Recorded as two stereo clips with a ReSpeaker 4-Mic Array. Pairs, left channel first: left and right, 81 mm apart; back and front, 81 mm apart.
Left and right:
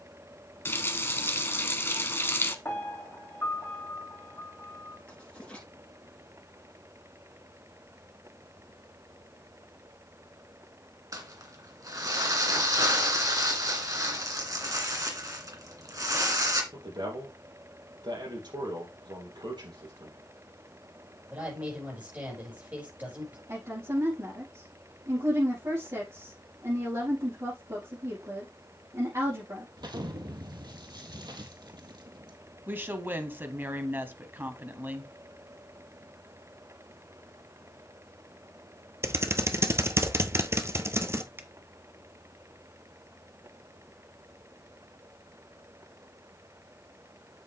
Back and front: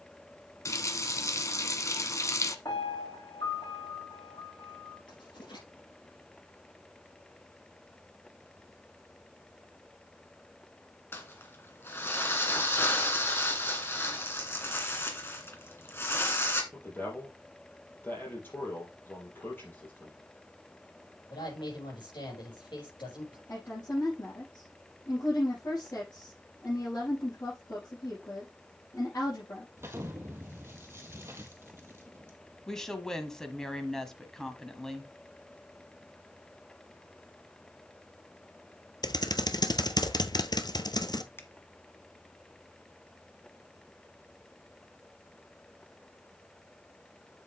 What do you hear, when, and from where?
0.7 s a running tap: 140° left, 1.0 m
2.6 s a piano: 150° left, 3 m
5.1 s writing: 165° left, 5.5 m
11.1 s crumpling: 125° right, 2 m
16.7 s a man speaking: 115° right, 4.5 m
21.3 s a woman speaking: 160° right, 6 m
23.5 s a woman speaking: 140° right, 5.5 m
29.8 s an explosion: 60° right, 1.5 m
32.7 s a woman speaking: 105° right, 1.1 m
39.0 s typing on a keyboard: 150° right, 0.8 m
41.4 s a finger snap: 135° right, 1.1 m